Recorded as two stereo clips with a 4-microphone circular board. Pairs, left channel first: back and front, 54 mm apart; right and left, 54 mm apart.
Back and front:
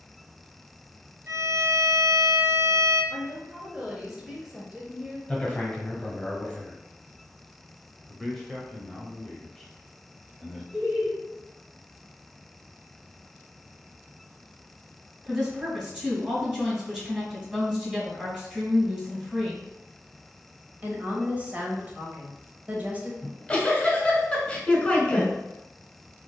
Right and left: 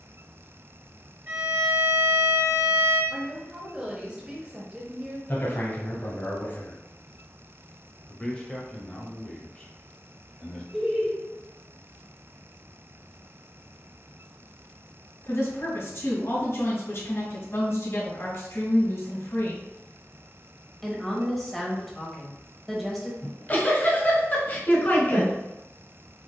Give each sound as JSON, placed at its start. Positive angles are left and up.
{"t": 1.3, "sound": "a violin", "azimuth_deg": 55, "distance_m": 1.8}
{"t": 3.1, "sound": "a woman speaking", "azimuth_deg": 60, "distance_m": 1.0}
{"t": 5.3, "sound": "a man speaking", "azimuth_deg": -105, "distance_m": 1.2}
{"t": 8.1, "sound": "a man speaking", "azimuth_deg": -105, "distance_m": 0.9}
{"t": 10.7, "sound": "laughter", "azimuth_deg": 30, "distance_m": 1.0}
{"t": 15.2, "sound": "a woman speaking", "azimuth_deg": -70, "distance_m": 2.0}
{"t": 20.8, "sound": "a woman speaking", "azimuth_deg": 0, "distance_m": 1.2}
{"t": 23.2, "sound": "a giggle", "azimuth_deg": -120, "distance_m": 1.3}